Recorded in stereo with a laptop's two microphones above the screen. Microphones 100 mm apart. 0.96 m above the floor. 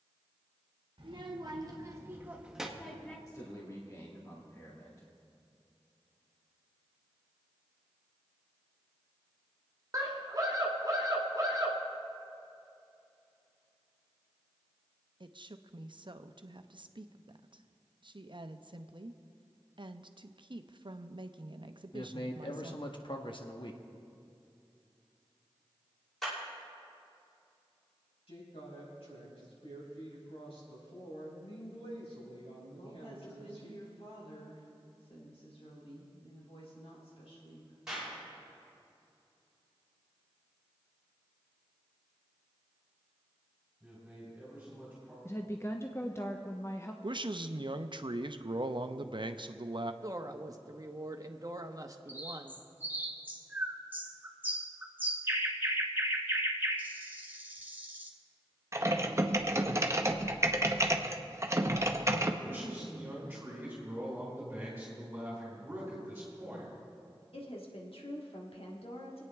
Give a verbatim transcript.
It shook me so to have to speak of that, she added simply, and to keep from making an You have exhibition of made ever so myself. much progress in a week. Jake got out, dragged his bare feet across the floor, and leaned lazily on the Lopez has been to counter's. your father, said Missus Roby, in a voice not specially relieved. You have made ever so much progress. It had begun to grow dark when my help. Bushes and young trees grow along the banks of the lap. Dora was the reward, and Dora must be won. Bushes and young trees grow along the banks of the Laughing Brook at this point. It has been true from Pandora to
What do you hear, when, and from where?
1.0 s a child speaking: 60° right (ahead or behind), 1.4 m; by 3.2 s 10° left (ahead or behind), 1.2 m
3.3 s a man speaking: 35° left (ahead or behind), 2 m
9.9 s a scream: 40° right (ahead or behind), 1.7 m
15.2 s a woman speaking: 55° right (ahead or behind), 0.7 m
21.9 s a man speaking: 60° left (ahead or behind), 1.2 m
26.2 s a clap: centre (ahead or behind), 2.5 m
28.3 s a woman speaking: 80° left, 5 m
32.7 s a woman speaking: 80° left, 2.5 m
37.9 s a clap: 5° right (ahead or behind), 4 m
43.8 s a man speaking: 20° right (ahead or behind), 4 m
45.2 s a woman speaking: 30° left (ahead or behind), 0.6 m
47.0 s a man speaking: 55° right (ahead or behind), 0.6 m
50.0 s a woman speaking: 35° right (ahead or behind), 1.0 m
52.1 s a bird: 20° right (ahead or behind), 1.7 m
58.7 s typing on a keyboard: 30° right (ahead or behind), 0.8 m
62.4 s a man speaking: 20° right (ahead or behind), 4.5 m
67.3 s a woman speaking: 75° left (ahead or behind), 1.6 m